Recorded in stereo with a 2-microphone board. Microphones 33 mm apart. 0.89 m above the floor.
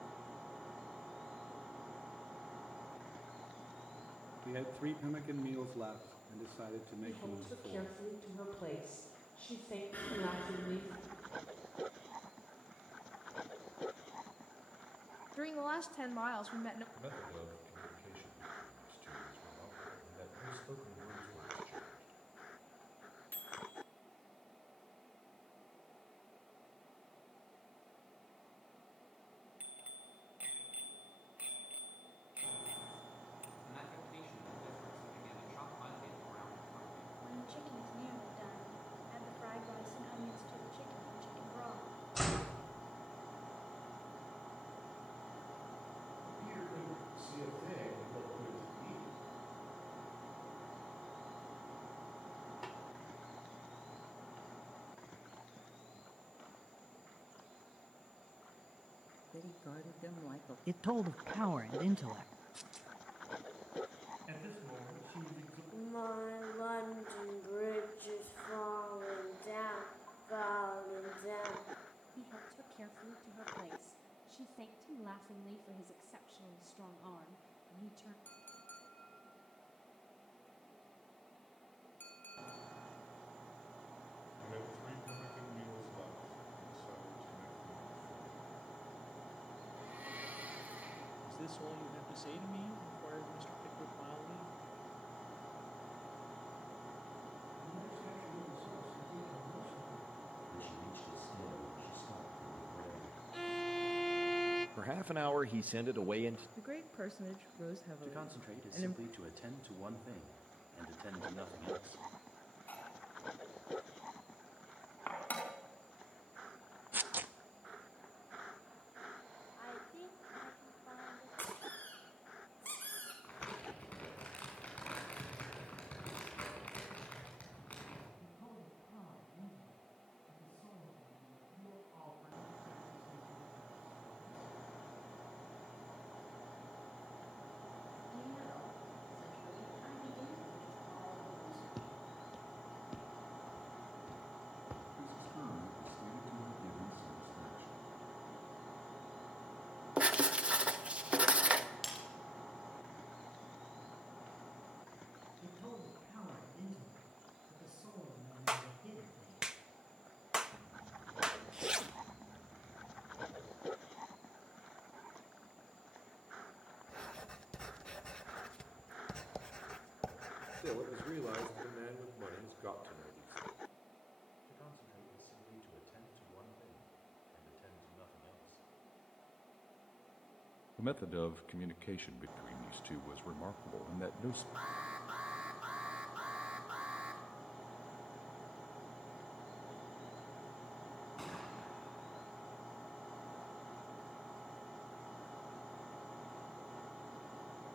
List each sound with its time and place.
4.5 s a man speaking: 80° right, 1.5 m
7.0 s a woman speaking: 45° left (ahead or behind), 3.5 m
9.9 s an explosion: 60° left (ahead or behind), 3 m
15.4 s a woman speaking: 30° left (ahead or behind), 1.4 m
16.9 s a man speaking: 50° right (ahead or behind), 4.5 m
23.3 s a microwave: 65° left (ahead or behind), 1.6 m
29.6 s a bicycle bell: 55° right (ahead or behind), 3 m
33.6 s a man speaking: 30° left (ahead or behind), 8 m
37.2 s a woman speaking: 25° right (ahead or behind), 4 m
42.2 s a door slam: 10° left (ahead or behind), 4 m
46.2 s a man speaking: 40° right (ahead or behind), 5.5 m
52.6 s a snare drum: 5° left (ahead or behind), 2.5 m
59.3 s a woman speaking: 65° left (ahead or behind), 1.3 m
60.7 s a man speaking: 30° right (ahead or behind), 0.5 m
62.5 s tearing paper: 20° right (ahead or behind), 1.0 m
64.3 s a man speaking: 80° right, 5 m
65.7 s singing: 70° left (ahead or behind), 2.5 m
72.2 s a woman speaking: 10° right (ahead or behind), 1.5 m
78.2 s a clink: 75° left (ahead or behind), 5 m
84.4 s a man speaking: 5° right (ahead or behind), 5 m
89.8 s a blender: 55° right (ahead or behind), 3.5 m
91.2 s a man speaking: 15° left (ahead or behind), 1.7 m
97.6 s a man speaking: 80° right, 7 m
100.5 s a man speaking: 85° left, 6.5 m
103.3 s a violin: 10° left (ahead or behind), 0.5 m
104.8 s a man speaking: 50° right (ahead or behind), 0.6 m
106.6 s a woman speaking: 15° right (ahead or behind), 0.8 m
108.0 s a man speaking: 55° right (ahead or behind), 1.8 m
112.7 s cutlery clinking: 60° left (ahead or behind), 5.5 m
116.9 s tearing paper: 75° right (ahead or behind), 0.6 m
119.6 s a woman speaking: 60° left (ahead or behind), 2 m
121.4 s a squeak: 75° left (ahead or behind), 5.5 m
123.2 s crumpling: 50° left (ahead or behind), 6 m
128.2 s a man speaking: 75° left (ahead or behind), 6 m
131.5 s a man speaking: 45° right (ahead or behind), 7.5 m
138.0 s a woman speaking: 10° left (ahead or behind), 10 m
141.8 s footsteps: 5° left (ahead or behind), 2 m; by 146.0 s 50° right (ahead or behind), 3.5 m
145.0 s a man speaking: 80° right, 6 m
150.0 s writing: 40° right (ahead or behind), 1.2 m
151.8 s breaking glass: 5° left (ahead or behind), 5.5 m
155.4 s a man speaking: 20° right (ahead or behind), 9 m
158.5 s a clap: 20° right (ahead or behind), 0.8 m
160.5 s a zipper: 25° right (ahead or behind), 0.8 m
166.9 s writing: 25° left (ahead or behind), 1.0 m
170.6 s a man speaking: 70° right (ahead or behind), 2.5 m
174.5 s a man speaking: 65° left (ahead or behind), 4 m
180.8 s a man speaking: 60° left (ahead or behind), 0.7 m
184.6 s an alarm: 40° right (ahead or behind), 3 m
191.2 s a gunshot: 10° left (ahead or behind), 4.5 m